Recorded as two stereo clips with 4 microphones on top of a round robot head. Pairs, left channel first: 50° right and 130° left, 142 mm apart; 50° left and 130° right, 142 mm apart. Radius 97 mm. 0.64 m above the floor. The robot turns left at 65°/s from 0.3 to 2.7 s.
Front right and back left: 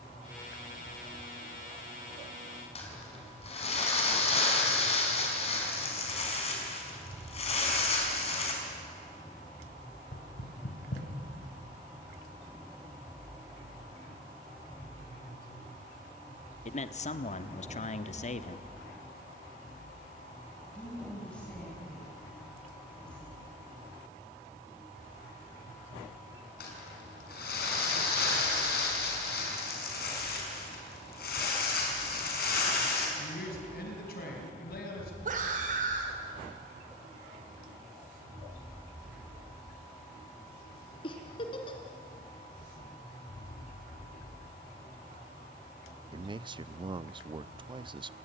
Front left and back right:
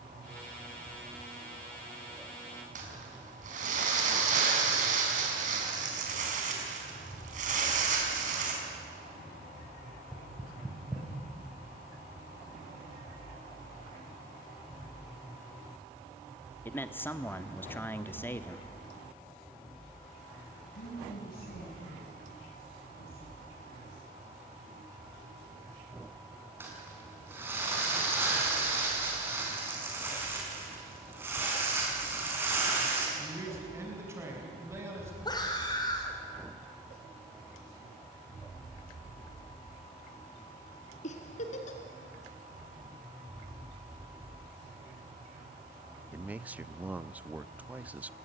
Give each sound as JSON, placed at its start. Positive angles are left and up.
{"t": 2.8, "sound": "crumpling", "azimuth_deg": -95, "distance_m": 5.5}
{"t": 10.1, "sound": "knocking", "azimuth_deg": -45, "distance_m": 5.0}
{"t": 16.6, "sound": "a man speaking", "azimuth_deg": -25, "distance_m": 1.3}
{"t": 20.6, "sound": "a woman speaking", "azimuth_deg": 35, "distance_m": 6.0}
{"t": 26.6, "sound": "crumpling", "azimuth_deg": -55, "distance_m": 6.0}
{"t": 33.2, "sound": "a man speaking", "azimuth_deg": -55, "distance_m": 5.5}
{"t": 35.2, "sound": "a scream", "azimuth_deg": 110, "distance_m": 3.0}
{"t": 41.0, "sound": "a giggle", "azimuth_deg": 10, "distance_m": 2.5}
{"t": 46.1, "sound": "a man speaking", "azimuth_deg": 155, "distance_m": 0.6}